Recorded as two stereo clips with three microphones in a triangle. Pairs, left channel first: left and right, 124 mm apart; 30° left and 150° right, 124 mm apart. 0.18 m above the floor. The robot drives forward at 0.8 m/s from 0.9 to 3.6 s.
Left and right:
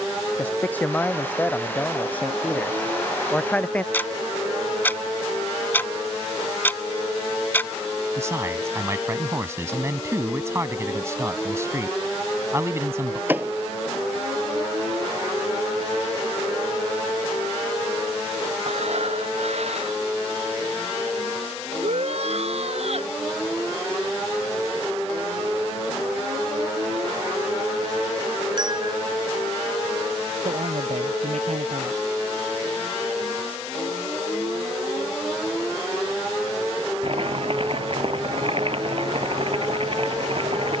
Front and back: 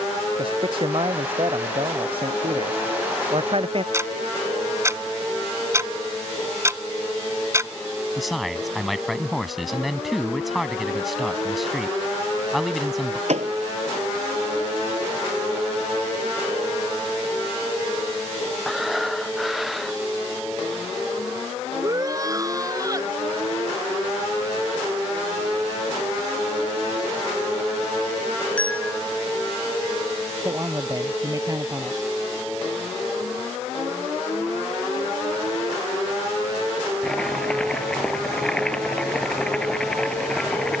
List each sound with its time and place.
0.4 s a man speaking: 165° left; by 3.8 s 170° left
3.9 s ticking: 155° left
8.2 s a man speaking: 65° right
13.3 s a thud: 165° right
18.6 s breathing: 60° right
21.8 s a shout: 95° right
28.6 s a bell: 50° right
30.4 s a man speaking: 90° right
37.0 s chopping: 55° right